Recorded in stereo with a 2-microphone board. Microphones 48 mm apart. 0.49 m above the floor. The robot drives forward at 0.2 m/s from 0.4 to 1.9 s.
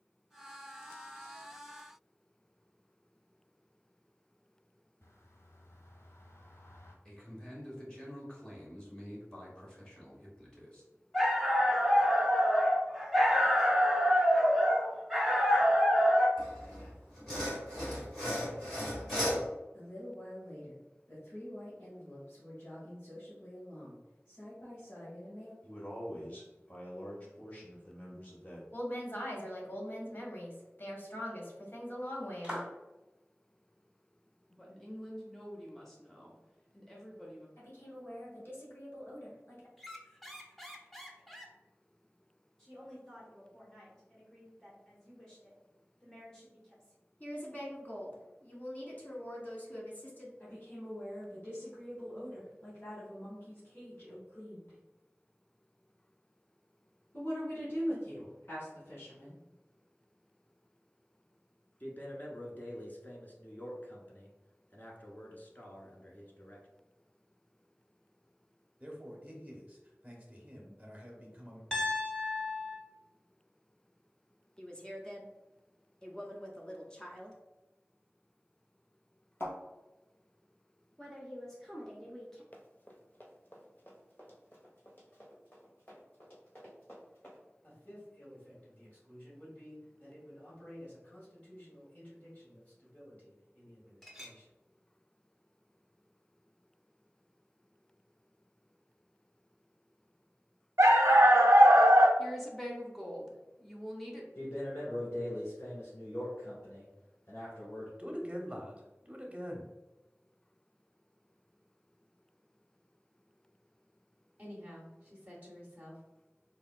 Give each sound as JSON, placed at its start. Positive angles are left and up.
{"t": 5.0, "sound": "a bird", "side_deg": 65, "distance_m": 0.8}
{"t": 7.0, "sound": "a man speaking", "side_deg": 15, "distance_m": 1.4}
{"t": 11.1, "sound": "a dog barking", "side_deg": 0, "distance_m": 1.6}
{"t": 16.4, "sound": "sawing", "side_deg": 10, "distance_m": 2.0}
{"t": 19.7, "sound": "a woman speaking", "side_deg": 45, "distance_m": 2.0}
{"t": 25.6, "sound": "a man speaking", "side_deg": 30, "distance_m": 0.9}
{"t": 28.7, "sound": "a woman speaking", "side_deg": 40, "distance_m": 1.2}
{"t": 32.4, "sound": "a clap", "side_deg": -15, "distance_m": 1.5}
{"t": 34.5, "sound": "a woman speaking", "side_deg": 5, "distance_m": 0.7}
{"t": 37.6, "sound": "a woman speaking", "side_deg": 45, "distance_m": 1.7}
{"t": 39.8, "sound": "a squeak", "side_deg": 0, "distance_m": 0.6}
{"t": 42.6, "sound": "a woman speaking", "side_deg": 10, "distance_m": 1.0}
{"t": 47.2, "sound": "a woman speaking", "side_deg": 30, "distance_m": 1.3}
{"t": 50.4, "sound": "a woman speaking", "side_deg": 45, "distance_m": 1.2}
{"t": 57.1, "sound": "a woman speaking", "side_deg": 45, "distance_m": 1.8}
{"t": 61.8, "sound": "a man speaking", "side_deg": 35, "distance_m": 0.9}
{"t": 68.8, "sound": "a man speaking", "side_deg": -30, "distance_m": 1.0}
{"t": 71.7, "sound": "a piano", "side_deg": 15, "distance_m": 0.8}
{"t": 74.6, "sound": "a woman speaking", "side_deg": 15, "distance_m": 0.7}
{"t": 79.4, "sound": "a thud", "side_deg": 45, "distance_m": 1.7}
{"t": 81.0, "sound": "a woman speaking", "side_deg": 10, "distance_m": 0.7}
{"t": 82.5, "sound": "running footsteps", "side_deg": 35, "distance_m": 0.6}
{"t": 87.6, "sound": "a man speaking", "side_deg": 30, "distance_m": 2.0}
{"t": 94.0, "sound": "a clink", "side_deg": 0, "distance_m": 0.6}
{"t": 100.8, "sound": "a dog barking", "side_deg": -75, "distance_m": 0.5}
{"t": 102.2, "sound": "a woman speaking", "side_deg": 0, "distance_m": 0.7}
{"t": 104.3, "sound": "a man speaking", "side_deg": 55, "distance_m": 1.8}
{"t": 108.0, "sound": "a man speaking", "side_deg": -30, "distance_m": 0.8}
{"t": 114.4, "sound": "a woman speaking", "side_deg": -30, "distance_m": 1.5}